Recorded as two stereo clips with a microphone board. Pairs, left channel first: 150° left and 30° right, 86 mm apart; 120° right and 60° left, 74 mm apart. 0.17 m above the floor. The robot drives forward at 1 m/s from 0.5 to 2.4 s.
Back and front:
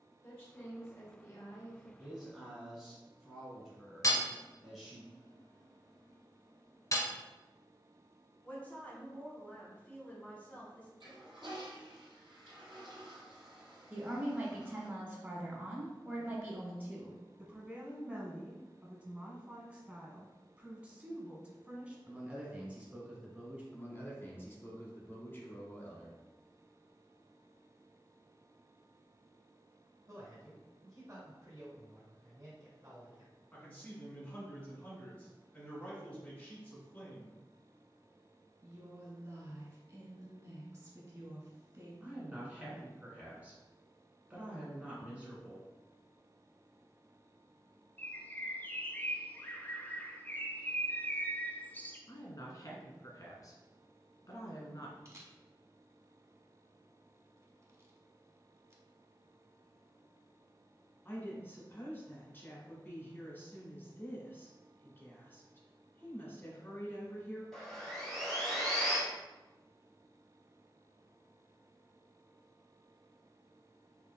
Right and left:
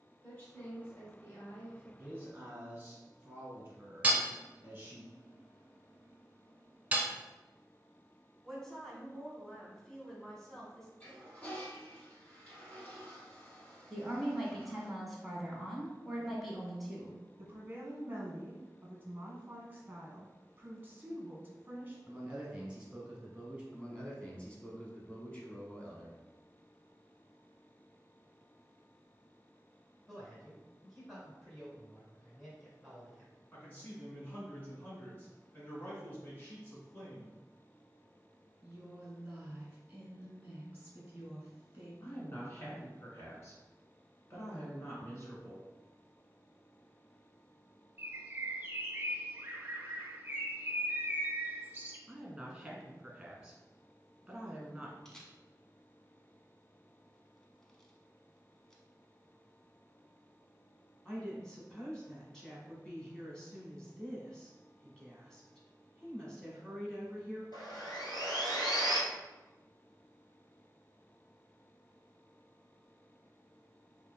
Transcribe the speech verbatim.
Such things as the eye. His eyes followed her as she. What's I, who mortal am, feel in myself this. The army might be ten miles farther on, or it might be only two. The prevailing melody of its monophonic style proved suitable to furnish. Among other things, he spoke of the Boj. Among other things, he spoke of the Boj Hirogo Elder. Go ahead. You can keep out in pretty open water, but I can't get foul again. I can see them in hundreds and hundreds, and their rifles make sheets of flame. You're live in the mix with your fate. I am not happy, perhaps, but I am not miserable. I am not happy, perhaps, but I am not. I didn't suppose that chap would be here as soon as this, he gasped. He must have hurried over here.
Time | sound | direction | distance
0.2 | a woman speaking | 170° right | 1.8 m
2.0 | a man speaking | 25° left | 1.6 m
4.0 | hammering | 125° left | 0.8 m
8.4 | a woman speaking | 175° left | 1.0 m
11.0 | a toilet flushing | 55° right | 1.8 m
13.9 | a woman speaking | 25° right | 1.1 m
17.4 | a woman speaking | 30° left | 1.1 m
22.1 | a man speaking | 15° left | 1.1 m
23.7 | a man speaking | 175° right | 1.2 m
30.1 | a man speaking | 25° right | 2.0 m
33.5 | a man speaking | 150° right | 1.5 m
38.6 | a woman speaking | 5° right | 1.8 m
42.0 | a woman speaking | 100° right | 1.8 m
48.0 | a bird | 100° left | 0.5 m
52.1 | a woman speaking | 140° left | 1.4 m
55.0 | a camera shutter | 45° right | 0.6 m
61.0 | a woman speaking | 175° left | 1.4 m
67.5 | sawing | 125° right | 1.4 m